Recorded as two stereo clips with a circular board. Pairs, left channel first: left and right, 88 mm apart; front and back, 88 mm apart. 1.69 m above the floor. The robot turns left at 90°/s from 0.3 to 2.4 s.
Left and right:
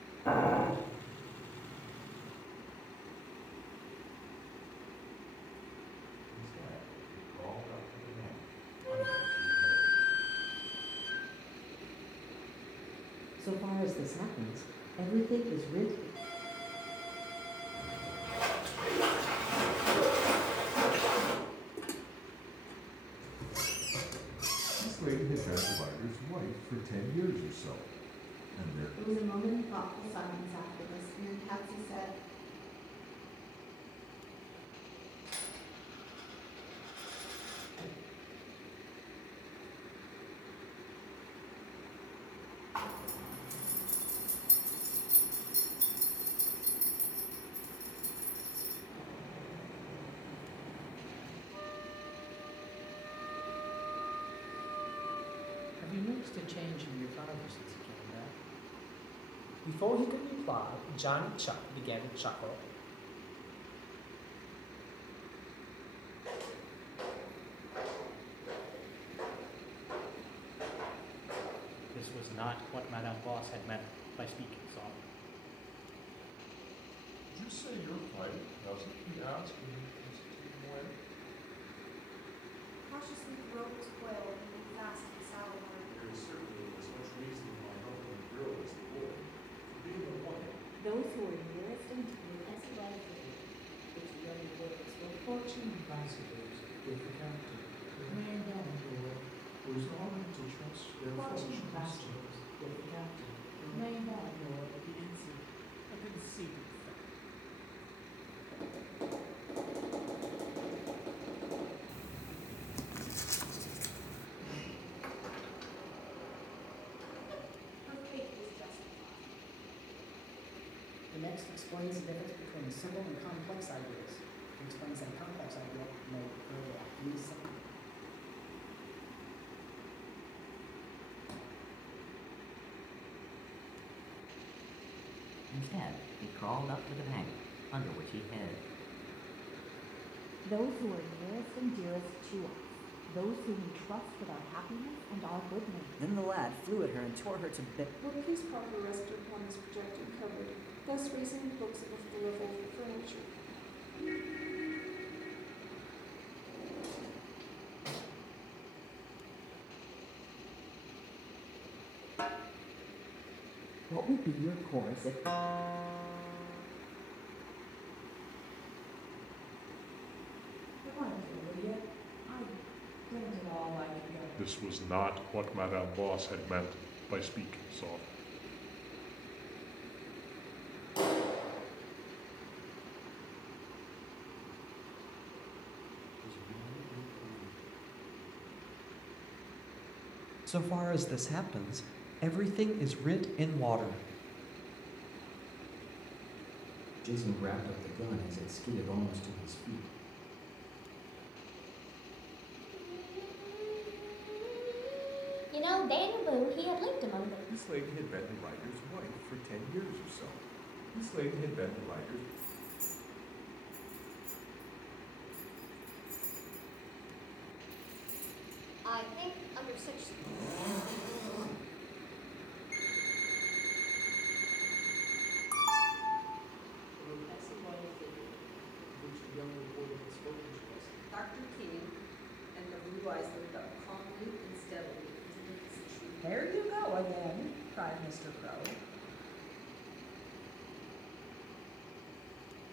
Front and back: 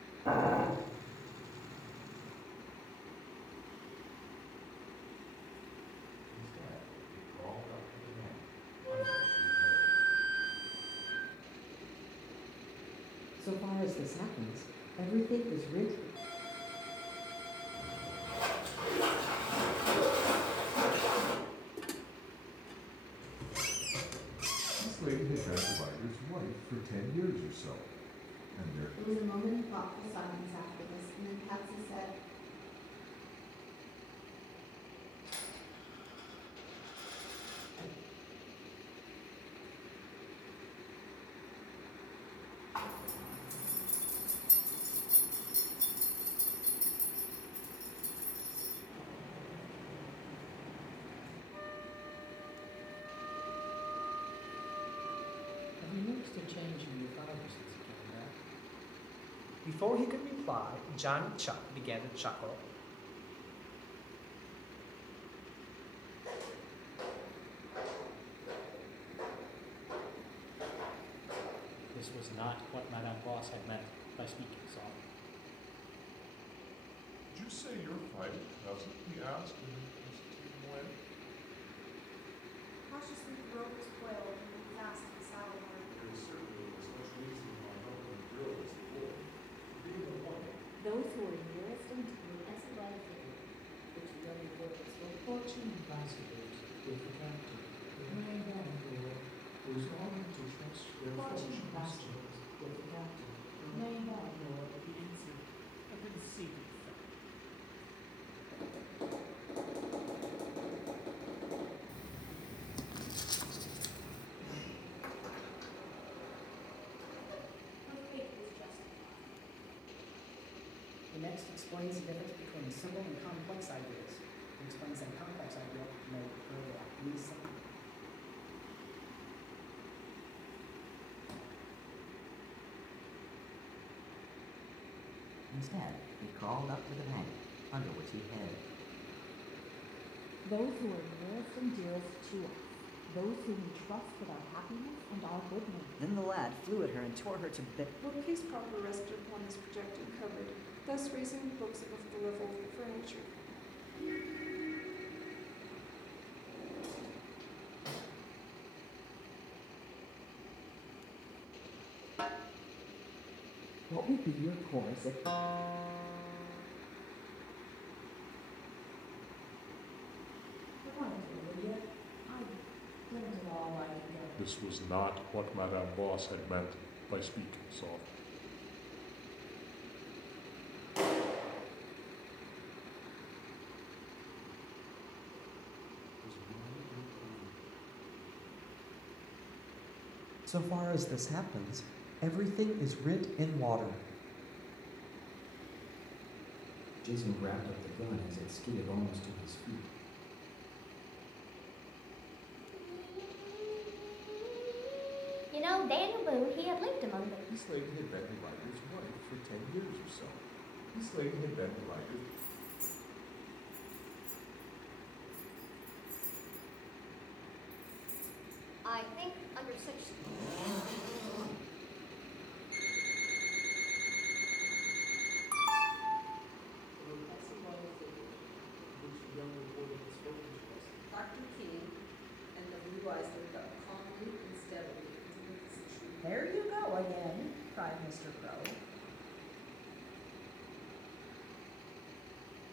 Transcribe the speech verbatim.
So far as this happens, everything is written. This lady had been the writer's wife for ten years or so. And there was a moment of thoughtful silence after this, and then Patsy said, change in your father's camera. Before he could reply, Johnny Chuck began to chuckle. This was not what Madame Voss had meant by speaking soft. Did you say you're fighting cousin? He asked and he was taken away. Cautiously the rope was coiled and moved fast to the saddle horn. There is certainly as much reason why helping the girl as the boy. Being a woman. Those who were nearest and as right for him, which the other words were fortune ambassadors with the captain. The man down here was honored to trust their fortune ambassadors with the captain. The man down here, he answered, a conceited fact. Next explains the difference between simple and complex ideas. It explains that a complex idea may occur without any simple. Instead, he crawled up to the bank, under which he hid. Those who are nearest and dearest to us, those whom we trust with our happiness and our goodness. Then the lad flew at her and tore her to bits. Will please proper rest upon this projecting cover, thus raising the books above the level of the furniture. What would be your course if... This was not what Madame Voss had meant by speaking soft. So far as this happens, everything is writ in water. Jason grabbed up the gun as it skidded almost to his feet. You know, Daniel Boone, he had lived among them. This lady had been the writer's wife for ten years or so. This lady had been the writer's... I think under such... Doctor King and the blue eyes looked up calmly and steadily into the physician. There you go again, cried Mister Crow.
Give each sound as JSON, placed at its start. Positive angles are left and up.
{"t": 0.2, "sound": "boiling", "azimuth_deg": 145, "distance_m": 1.9}
{"t": 6.3, "sound": "a man speaking", "azimuth_deg": 15, "distance_m": 4.5}
{"t": 8.8, "sound": "a flute", "azimuth_deg": 20, "distance_m": 3.0}
{"t": 13.4, "sound": "a man speaking", "azimuth_deg": -45, "distance_m": 0.8}
{"t": 16.1, "sound": "a ringtone", "azimuth_deg": -10, "distance_m": 4.0}
{"t": 17.8, "sound": "a splash", "azimuth_deg": -15, "distance_m": 3.5}
{"t": 21.4, "sound": "dishes clattering", "azimuth_deg": 95, "distance_m": 0.7}
{"t": 23.2, "sound": "a squeak", "azimuth_deg": 100, "distance_m": 1.6}
{"t": 24.8, "sound": "a man speaking", "azimuth_deg": -140, "distance_m": 0.8}
{"t": 29.0, "sound": "a woman speaking", "azimuth_deg": 20, "distance_m": 1.9}
{"t": 35.2, "sound": "a dropped coin", "azimuth_deg": -25, "distance_m": 3.5}
{"t": 37.8, "sound": "a microwave", "azimuth_deg": -40, "distance_m": 4.5}
{"t": 42.8, "sound": "a zipper", "azimuth_deg": -45, "distance_m": 1.8}
{"t": 48.9, "sound": "footsteps", "azimuth_deg": 80, "distance_m": 2.5}
{"t": 51.5, "sound": "a flute", "azimuth_deg": -50, "distance_m": 4.0}
{"t": 55.8, "sound": "a man speaking", "azimuth_deg": -5, "distance_m": 1.1}
{"t": 59.6, "sound": "a man speaking", "azimuth_deg": 95, "distance_m": 1.0}
{"t": 66.2, "sound": "footsteps", "azimuth_deg": 5, "distance_m": 2.5}
{"t": 71.9, "sound": "a man speaking", "azimuth_deg": 15, "distance_m": 0.9}
{"t": 77.3, "sound": "a man speaking", "azimuth_deg": 90, "distance_m": 1.4}
{"t": 82.9, "sound": "a woman speaking", "azimuth_deg": -55, "distance_m": 3.0}
{"t": 85.9, "sound": "a man speaking", "azimuth_deg": -5, "distance_m": 3.5}
{"t": 90.8, "sound": "a woman speaking", "azimuth_deg": -110, "distance_m": 0.7}
{"t": 92.2, "sound": "a woman speaking", "azimuth_deg": 65, "distance_m": 1.4}
{"t": 95.3, "sound": "a woman speaking", "azimuth_deg": -20, "distance_m": 2.0}
{"t": 101.2, "sound": "a woman speaking", "azimuth_deg": -30, "distance_m": 3.0}
{"t": 104.8, "sound": "a man speaking", "azimuth_deg": 45, "distance_m": 0.7}
{"t": 108.5, "sound": "tapping", "azimuth_deg": -30, "distance_m": 2.5}
{"t": 111.9, "sound": "writing", "azimuth_deg": 35, "distance_m": 0.5}
{"t": 114.4, "sound": "a sliding door", "azimuth_deg": 15, "distance_m": 1.3}
{"t": 117.9, "sound": "a woman speaking", "azimuth_deg": -25, "distance_m": 2.5}
{"t": 121.1, "sound": "a man speaking", "azimuth_deg": 55, "distance_m": 1.5}
{"t": 127.4, "sound": "tapping", "azimuth_deg": 55, "distance_m": 1.5}
{"t": 131.3, "sound": "a thud", "azimuth_deg": 35, "distance_m": 2.5}
{"t": 135.5, "sound": "a man speaking", "azimuth_deg": 155, "distance_m": 0.8}
{"t": 140.4, "sound": "a woman speaking", "azimuth_deg": -20, "distance_m": 0.6}
{"t": 146.0, "sound": "a man speaking", "azimuth_deg": -65, "distance_m": 0.5}
{"t": 147.9, "sound": "a woman speaking", "azimuth_deg": -85, "distance_m": 1.4}
{"t": 153.9, "sound": "a ringtone", "azimuth_deg": 5, "distance_m": 4.5}
{"t": 156.4, "sound": "a drawer", "azimuth_deg": -30, "distance_m": 4.5}
{"t": 162.2, "sound": "a snare drum", "azimuth_deg": 125, "distance_m": 0.8}
{"t": 163.9, "sound": "a woman speaking", "azimuth_deg": 25, "distance_m": 0.6}
{"t": 165.2, "sound": "a guitar", "azimuth_deg": 25, "distance_m": 0.6}
{"t": 170.8, "sound": "a woman speaking", "azimuth_deg": -15, "distance_m": 3.0}
{"t": 174.4, "sound": "a man speaking", "azimuth_deg": -15, "distance_m": 0.7}
{"t": 181.0, "sound": "a clap", "azimuth_deg": 100, "distance_m": 1.3}
{"t": 186.2, "sound": "a man speaking", "azimuth_deg": -85, "distance_m": 1.2}
{"t": 190.5, "sound": "a man speaking", "azimuth_deg": -175, "distance_m": 0.7}
{"t": 197.0, "sound": "a man speaking", "azimuth_deg": -35, "distance_m": 1.6}
{"t": 202.7, "sound": "singing", "azimuth_deg": -30, "distance_m": 2.5}
{"t": 205.5, "sound": "a woman speaking", "azimuth_deg": 105, "distance_m": 0.9}
{"t": 207.5, "sound": "a man speaking", "azimuth_deg": -25, "distance_m": 0.8}
{"t": 210.9, "sound": "a man speaking", "azimuth_deg": -20, "distance_m": 1.7}
{"t": 212.3, "sound": "keys jangling", "azimuth_deg": -30, "distance_m": 4.0}
{"t": 218.8, "sound": "a woman speaking", "azimuth_deg": -110, "distance_m": 1.2}
{"t": 220.2, "sound": "a zipper", "azimuth_deg": 75, "distance_m": 1.6}
{"t": 222.7, "sound": "an alarm clock", "azimuth_deg": 25, "distance_m": 3.0}
{"t": 225.5, "sound": "an alarm", "azimuth_deg": 105, "distance_m": 0.6}
{"t": 227.0, "sound": "a woman speaking", "azimuth_deg": -5, "distance_m": 3.5}
{"t": 231.1, "sound": "a woman speaking", "azimuth_deg": 10, "distance_m": 2.5}
{"t": 236.2, "sound": "a woman speaking", "azimuth_deg": -135, "distance_m": 0.9}
{"t": 238.6, "sound": "a finger snap", "azimuth_deg": 70, "distance_m": 1.0}